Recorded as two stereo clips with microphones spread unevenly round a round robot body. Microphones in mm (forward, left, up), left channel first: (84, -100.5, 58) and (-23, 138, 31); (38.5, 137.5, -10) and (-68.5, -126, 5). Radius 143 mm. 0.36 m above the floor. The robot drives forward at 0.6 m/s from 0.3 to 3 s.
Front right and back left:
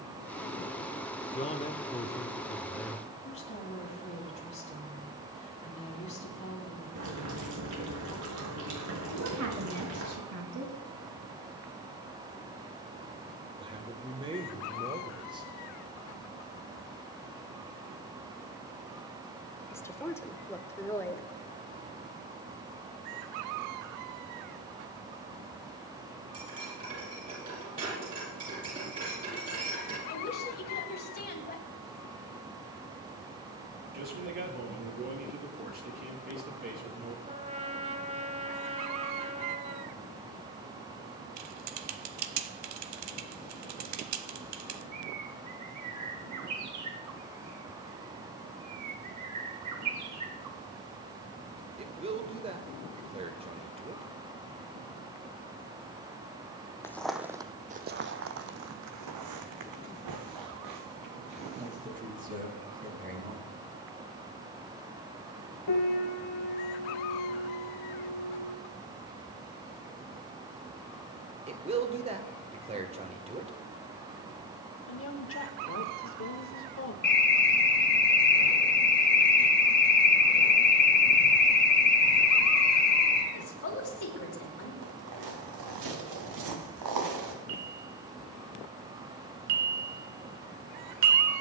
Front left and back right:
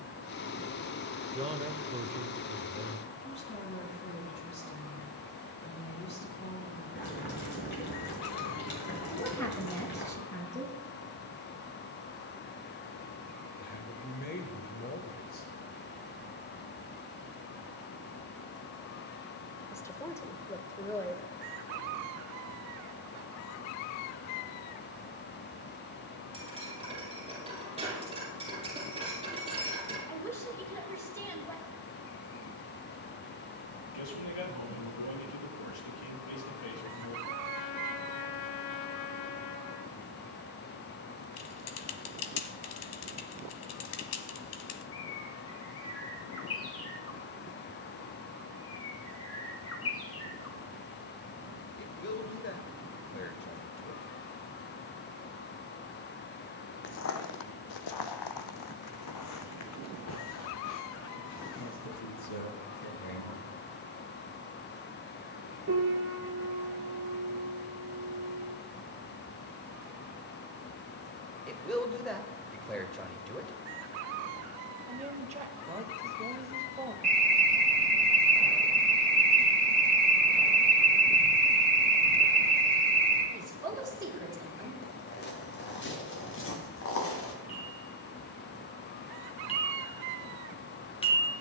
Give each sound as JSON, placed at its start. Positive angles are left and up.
{"t": 1.3, "sound": "a man speaking", "azimuth_deg": -70, "distance_m": 0.9}
{"t": 3.2, "sound": "a woman speaking", "azimuth_deg": 0, "distance_m": 4.5}
{"t": 7.0, "sound": "boiling", "azimuth_deg": 125, "distance_m": 5.0}
{"t": 9.1, "sound": "a woman speaking", "azimuth_deg": 150, "distance_m": 4.5}
{"t": 13.6, "sound": "a man speaking", "azimuth_deg": 65, "distance_m": 1.4}
{"t": 19.7, "sound": "a woman speaking", "azimuth_deg": 15, "distance_m": 1.0}
{"t": 26.3, "sound": "cutlery clinking", "azimuth_deg": 175, "distance_m": 8.5}
{"t": 30.1, "sound": "a woman speaking", "azimuth_deg": -15, "distance_m": 3.0}
{"t": 33.9, "sound": "a man speaking", "azimuth_deg": 60, "distance_m": 6.5}
{"t": 37.2, "sound": "a trumpet", "azimuth_deg": 55, "distance_m": 1.8}
{"t": 41.4, "sound": "typing on a keyboard", "azimuth_deg": 100, "distance_m": 1.1}
{"t": 44.9, "sound": "a bird", "azimuth_deg": 110, "distance_m": 2.5}
{"t": 51.8, "sound": "a man speaking", "azimuth_deg": 70, "distance_m": 1.4}
{"t": 56.8, "sound": "footsteps", "azimuth_deg": 15, "distance_m": 1.2}
{"t": 61.6, "sound": "a man speaking", "azimuth_deg": 60, "distance_m": 3.0}
{"t": 65.7, "sound": "a piano", "azimuth_deg": -60, "distance_m": 1.8}
{"t": 71.5, "sound": "a man speaking", "azimuth_deg": 150, "distance_m": 1.5}
{"t": 74.9, "sound": "a woman speaking", "azimuth_deg": -45, "distance_m": 1.4}
{"t": 77.0, "sound": "an alarm", "azimuth_deg": -15, "distance_m": 3.5}
{"t": 83.3, "sound": "a woman speaking", "azimuth_deg": -35, "distance_m": 5.0}
{"t": 84.8, "sound": "footsteps", "azimuth_deg": 125, "distance_m": 4.5}
{"t": 87.5, "sound": "a bell", "azimuth_deg": 140, "distance_m": 2.5}